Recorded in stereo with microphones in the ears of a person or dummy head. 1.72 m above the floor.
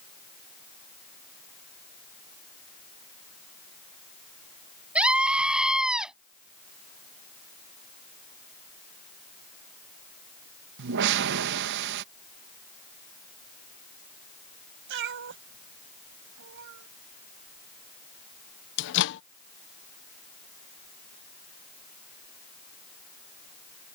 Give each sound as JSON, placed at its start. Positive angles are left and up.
{"t": 5.0, "sound": "a scream", "side_deg": -10}
{"t": 10.8, "sound": "a whoosh", "side_deg": -60}
{"t": 14.9, "sound": "a cat meowing", "side_deg": -65}
{"t": 18.8, "sound": "a microwave", "side_deg": 60}